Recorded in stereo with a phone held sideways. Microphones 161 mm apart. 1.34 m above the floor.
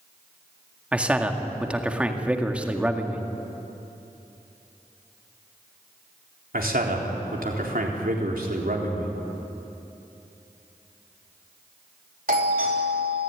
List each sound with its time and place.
0.9 s a man speaking: 10° right (ahead or behind), 2 m
6.5 s a man speaking: 75° right (ahead or behind), 4 m
12.3 s a doorbell: 75° right (ahead or behind), 5.5 m